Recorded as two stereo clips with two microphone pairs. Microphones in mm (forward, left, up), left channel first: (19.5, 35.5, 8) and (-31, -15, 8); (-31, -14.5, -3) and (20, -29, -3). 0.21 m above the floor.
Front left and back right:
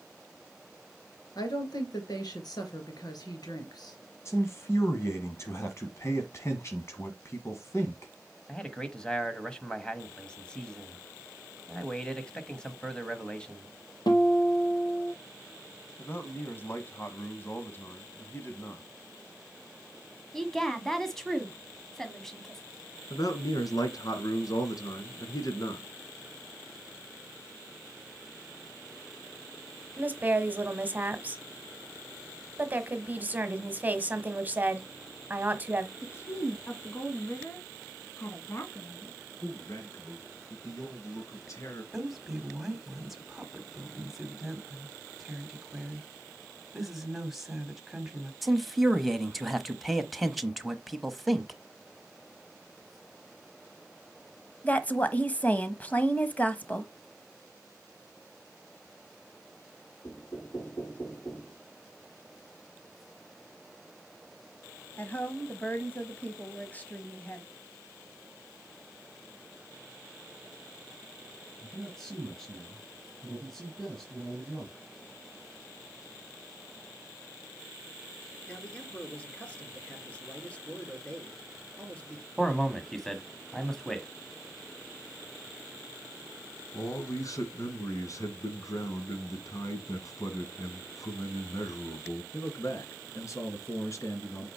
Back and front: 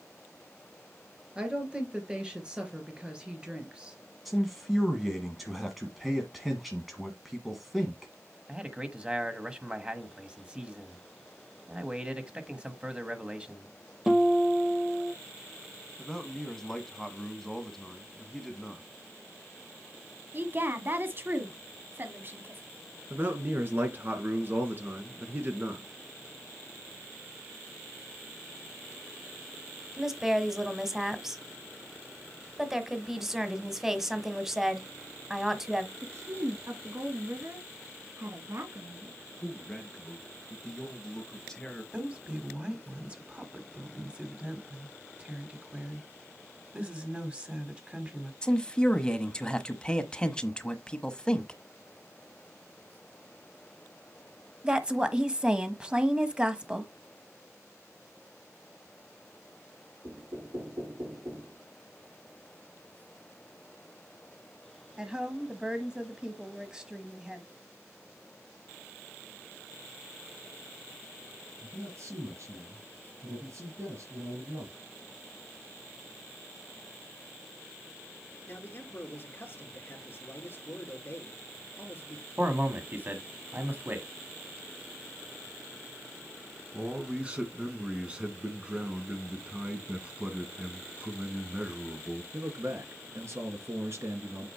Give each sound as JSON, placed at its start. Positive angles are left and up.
{"t": 1.4, "sound": "a woman speaking", "azimuth_deg": 55, "distance_m": 3.5}
{"t": 4.2, "sound": "a man speaking", "azimuth_deg": 70, "distance_m": 1.5}
{"t": 8.5, "sound": "a man speaking", "azimuth_deg": 0, "distance_m": 1.1}
{"t": 14.1, "sound": "a guitar", "azimuth_deg": 60, "distance_m": 1.6}
{"t": 16.0, "sound": "a man speaking", "azimuth_deg": 85, "distance_m": 1.5}
{"t": 20.3, "sound": "a woman speaking", "azimuth_deg": -35, "distance_m": 1.5}
{"t": 23.1, "sound": "a man speaking", "azimuth_deg": 30, "distance_m": 2.0}
{"t": 30.0, "sound": "a woman speaking", "azimuth_deg": -95, "distance_m": 1.2}
{"t": 36.0, "sound": "a woman speaking", "azimuth_deg": 0, "distance_m": 1.8}
{"t": 39.4, "sound": "a man speaking", "azimuth_deg": 85, "distance_m": 3.0}
{"t": 41.9, "sound": "a woman speaking", "azimuth_deg": -50, "distance_m": 1.5}
{"t": 48.4, "sound": "a man speaking", "azimuth_deg": 130, "distance_m": 0.9}
{"t": 54.6, "sound": "a woman speaking", "azimuth_deg": 30, "distance_m": 1.0}
{"t": 60.0, "sound": "knocking", "azimuth_deg": -5, "distance_m": 6.0}
{"t": 65.0, "sound": "a woman speaking", "azimuth_deg": 40, "distance_m": 1.1}
{"t": 71.6, "sound": "a man speaking", "azimuth_deg": -35, "distance_m": 3.5}
{"t": 78.5, "sound": "a man speaking", "azimuth_deg": 110, "distance_m": 3.0}
{"t": 82.4, "sound": "a man speaking", "azimuth_deg": -30, "distance_m": 1.2}
{"t": 86.7, "sound": "a man speaking", "azimuth_deg": 45, "distance_m": 2.0}
{"t": 92.3, "sound": "a man speaking", "azimuth_deg": 10, "distance_m": 3.0}